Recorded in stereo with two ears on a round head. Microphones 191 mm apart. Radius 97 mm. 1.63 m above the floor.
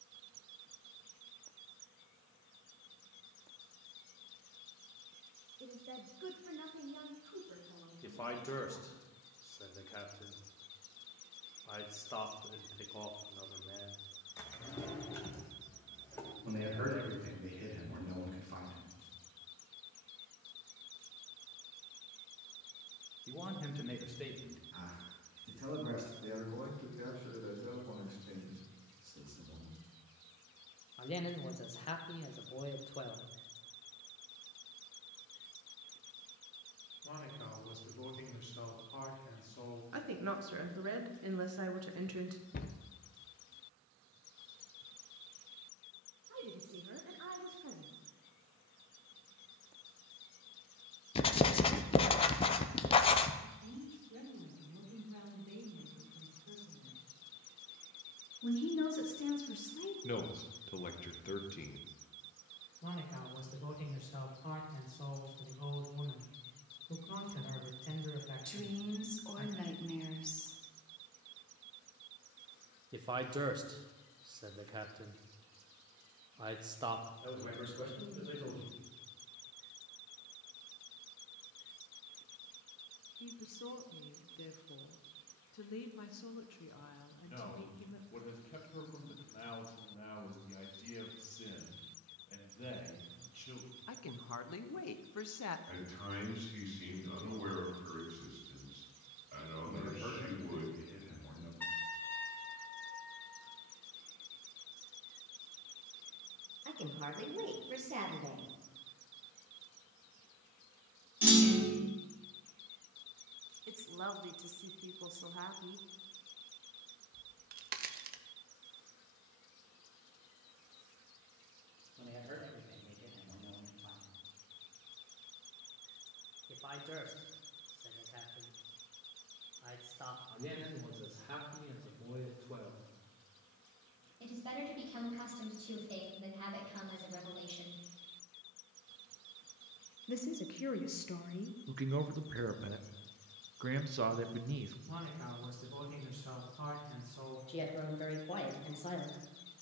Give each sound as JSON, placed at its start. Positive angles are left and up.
{"t": 5.6, "sound": "a woman speaking", "side_deg": -30, "distance_m": 0.8}
{"t": 8.0, "sound": "a man speaking", "side_deg": 15, "distance_m": 1.3}
{"t": 14.4, "sound": "a drawer", "side_deg": 10, "distance_m": 0.9}
{"t": 16.4, "sound": "a man speaking", "side_deg": -55, "distance_m": 3.5}
{"t": 23.3, "sound": "a man speaking", "side_deg": 0, "distance_m": 1.5}
{"t": 24.7, "sound": "a man speaking", "side_deg": -80, "distance_m": 2.5}
{"t": 26.2, "sound": "a man speaking", "side_deg": -45, "distance_m": 3.5}
{"t": 31.0, "sound": "a man speaking", "side_deg": 30, "distance_m": 1.0}
{"t": 37.0, "sound": "a man speaking", "side_deg": 60, "distance_m": 2.0}
{"t": 39.9, "sound": "a woman speaking", "side_deg": -75, "distance_m": 1.2}
{"t": 42.5, "sound": "a cupboard door", "side_deg": 40, "distance_m": 0.6}
{"t": 46.3, "sound": "a woman speaking", "side_deg": -65, "distance_m": 0.8}
{"t": 51.1, "sound": "writing", "side_deg": 25, "distance_m": 0.5}
{"t": 53.4, "sound": "a woman speaking", "side_deg": -85, "distance_m": 2.5}
{"t": 58.4, "sound": "a woman speaking", "side_deg": 55, "distance_m": 1.3}
{"t": 60.0, "sound": "a man speaking", "side_deg": 35, "distance_m": 0.9}
{"t": 62.8, "sound": "a man speaking", "side_deg": 35, "distance_m": 1.8}
{"t": 68.5, "sound": "a woman speaking", "side_deg": 5, "distance_m": 1.7}
{"t": 72.9, "sound": "a man speaking", "side_deg": -20, "distance_m": 0.7}
{"t": 77.2, "sound": "a man speaking", "side_deg": -30, "distance_m": 5.0}
{"t": 83.2, "sound": "a woman speaking", "side_deg": 75, "distance_m": 1.0}
{"t": 87.2, "sound": "a man speaking", "side_deg": 35, "distance_m": 1.9}
{"t": 93.9, "sound": "a woman speaking", "side_deg": 80, "distance_m": 0.7}
{"t": 95.7, "sound": "a man speaking", "side_deg": -50, "distance_m": 4.5}
{"t": 99.6, "sound": "a man speaking", "side_deg": 0, "distance_m": 3.0}
{"t": 101.6, "sound": "a trumpet", "side_deg": 10, "distance_m": 0.9}
{"t": 106.7, "sound": "a woman speaking", "side_deg": -35, "distance_m": 1.5}
{"t": 111.2, "sound": "a clunk", "side_deg": -10, "distance_m": 1.3}
{"t": 113.7, "sound": "a woman speaking", "side_deg": -60, "distance_m": 0.8}
{"t": 117.1, "sound": "a crack", "side_deg": -45, "distance_m": 0.6}
{"t": 122.0, "sound": "a man speaking", "side_deg": -35, "distance_m": 3.0}
{"t": 126.5, "sound": "a man speaking", "side_deg": -10, "distance_m": 1.4}
{"t": 130.3, "sound": "a man speaking", "side_deg": -15, "distance_m": 1.7}
{"t": 134.2, "sound": "a woman speaking", "side_deg": -25, "distance_m": 3.5}
{"t": 140.1, "sound": "a woman speaking", "side_deg": 45, "distance_m": 0.9}
{"t": 141.7, "sound": "a man speaking", "side_deg": -50, "distance_m": 0.6}
{"t": 144.9, "sound": "a man speaking", "side_deg": -85, "distance_m": 1.7}
{"t": 147.5, "sound": "a woman speaking", "side_deg": 30, "distance_m": 1.6}